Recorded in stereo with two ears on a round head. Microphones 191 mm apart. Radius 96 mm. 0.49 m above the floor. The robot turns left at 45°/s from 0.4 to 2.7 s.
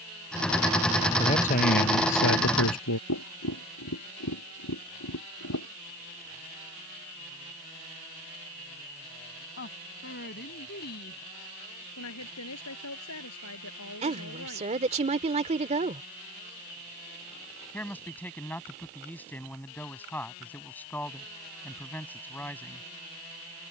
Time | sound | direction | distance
1.2 | a man speaking | 155° left | ?
3.1 | tapping | 75° left (ahead or behind) | ?
9.6 | a woman speaking | 55° left (ahead or behind) | ?
12.0 | a woman speaking | 85° left | ?
14.0 | a woman speaking | 30° right (ahead or behind) | ?
17.7 | a man speaking | 10° left (ahead or behind) | ?